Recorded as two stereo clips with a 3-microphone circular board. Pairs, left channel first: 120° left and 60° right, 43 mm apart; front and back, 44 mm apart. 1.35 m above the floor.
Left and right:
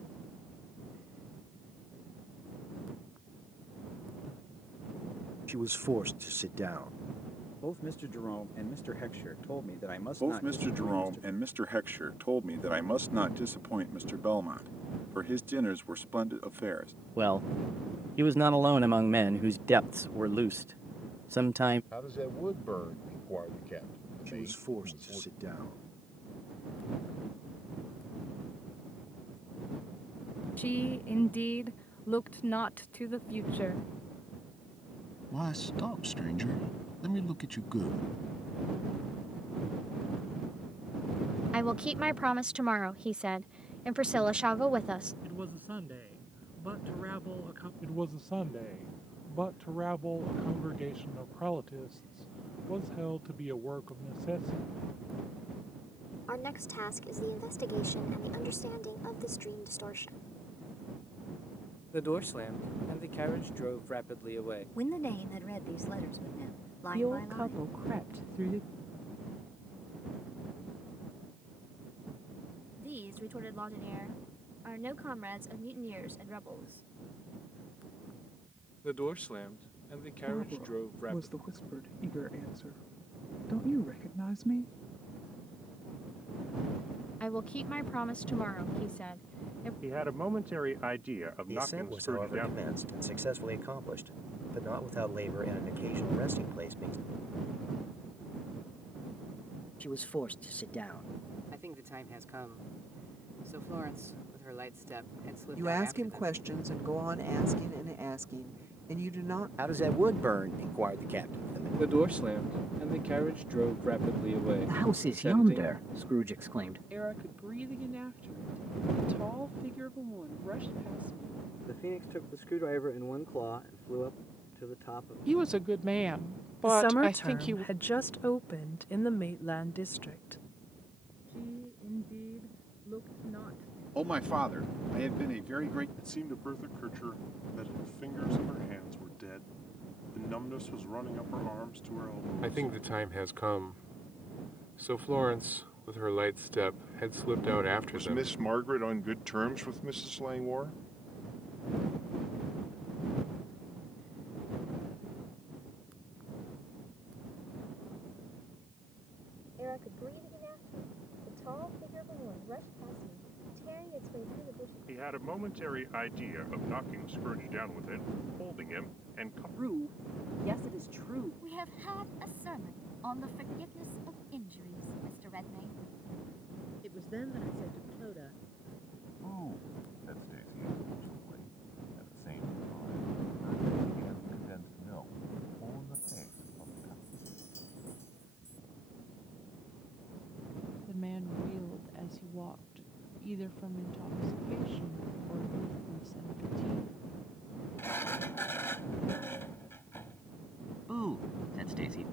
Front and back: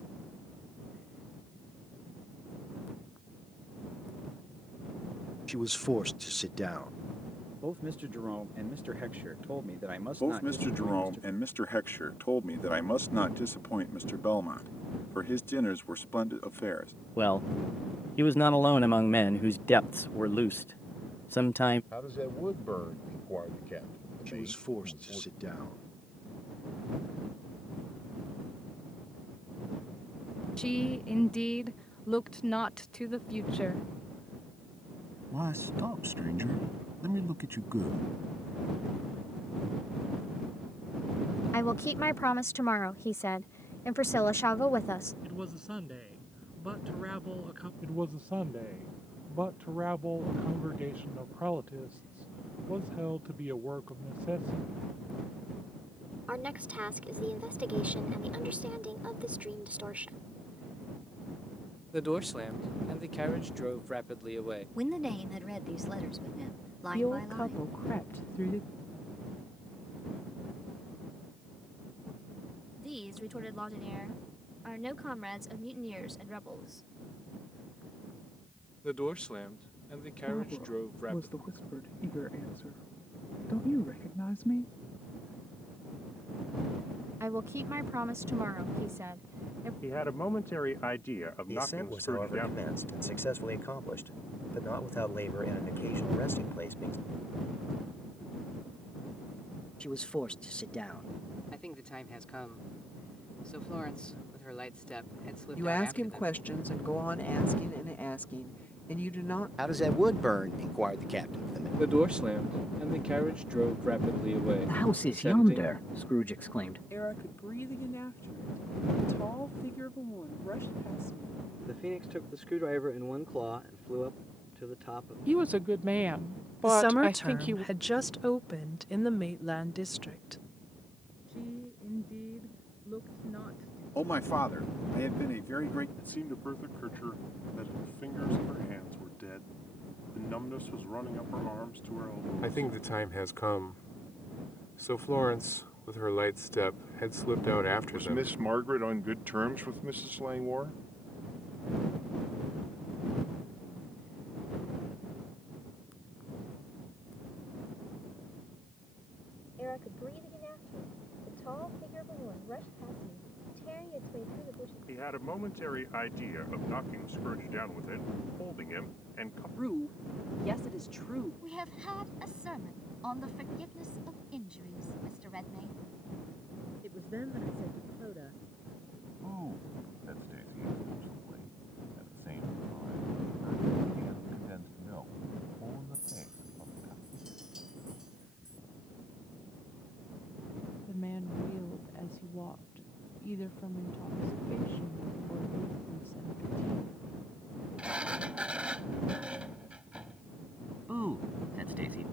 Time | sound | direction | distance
5.5 | a man speaking | 85° right | ?
7.6 | a man speaking | 130° left | ?
10.2 | a man speaking | 25° right | ?
17.2 | a man speaking | 35° right | ?
21.9 | a man speaking | 55° left | ?
24.3 | a man speaking | 70° right | ?
30.6 | a woman speaking | 75° left | ?
35.3 | a man speaking | 160° right | ?
41.5 | a woman speaking | 10° left | ?
45.2 | a man speaking | 105° right | ?
47.8 | a man speaking | 130° right | ?
56.3 | a woman speaking | 120° left | ?
61.9 | a man speaking | 95° left | ?
64.8 | a woman speaking | 95° left | ?
66.9 | a woman speaking | 30° right | ?
72.8 | a woman speaking | 95° right | ?
78.8 | a man speaking | 65° left | ?
80.3 | a woman speaking | 35° left | ?
87.2 | a woman speaking | straight behind | ?
89.8 | a man speaking | 10° right | ?
91.5 | a man speaking | 30° right | ?
99.8 | a man speaking | 65° left | ?
101.5 | a man speaking | 70° right | ?
105.6 | a woman speaking | 50° right | ?
109.6 | a man speaking | 95° right | ?
111.8 | a man speaking | 115° right | ?
114.7 | a man speaking | 40° right | ?
116.9 | a woman speaking | 5° right | ?
121.6 | a man speaking | 105° left | ?
125.3 | a woman speaking | 130° right | ?
126.6 | a woman speaking | 85° left | ?
131.3 | a woman speaking | 110° right | ?
133.9 | a man speaking | 5° left | ?
136.0 | a man speaking | 50° left | ?
142.4 | a man speaking | 15° right | ?
147.9 | a man speaking | 135° right | ?
159.6 | a woman speaking | 55° right | ?
164.9 | a man speaking | straight ahead | ?
169.6 | a woman speaking | 80° right | ?
171.4 | a woman speaking | 110° right | ?
176.8 | a woman speaking | 145° right | ?
179.2 | a man speaking | 145° left | ?
185.9 | a clink | 100° left | ?
190.9 | a woman speaking | 30° left | ?
197.8 | a sliding door | 120° left | ?
200.9 | a man speaking | 125° right | ?